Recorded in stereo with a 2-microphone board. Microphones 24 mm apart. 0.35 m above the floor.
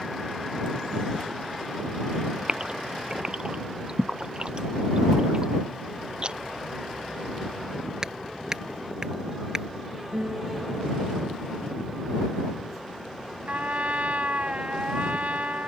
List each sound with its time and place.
2.5 s a gasp: 40° right (ahead or behind)
8.0 s hammering: 25° right (ahead or behind)
10.1 s a guitar: 45° right (ahead or behind)
13.5 s a trumpet: 65° right (ahead or behind)